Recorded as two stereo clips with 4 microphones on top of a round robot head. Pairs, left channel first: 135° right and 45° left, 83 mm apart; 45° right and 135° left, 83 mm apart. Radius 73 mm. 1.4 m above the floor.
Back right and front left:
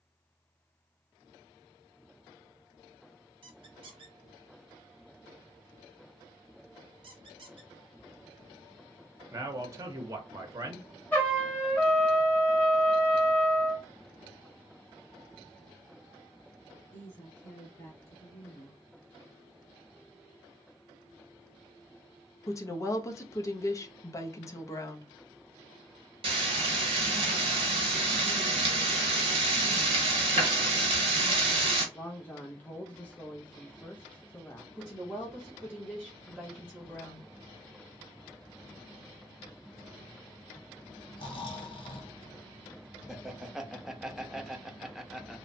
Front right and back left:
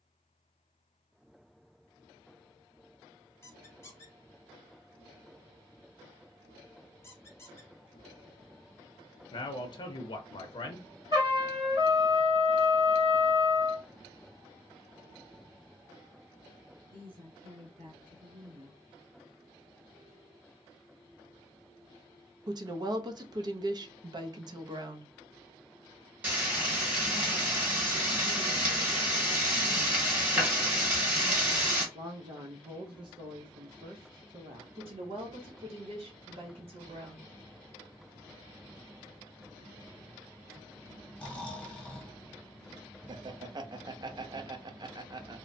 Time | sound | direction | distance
3.4 | a squeak | 20° left | 0.7 m
9.3 | a man speaking | 10° right | 0.6 m
11.1 | a trumpet | 160° left | 1.2 m
16.9 | a woman speaking | 165° left | 2 m
22.5 | a woman speaking | 170° left | 0.7 m
26.2 | frying | 65° left | 1.0 m
31.9 | a man speaking | 155° left | 0.6 m
34.8 | a woman speaking | 150° left | 1.1 m
41.2 | snoring | 120° right | 0.9 m
43.1 | laughter | 130° left | 0.7 m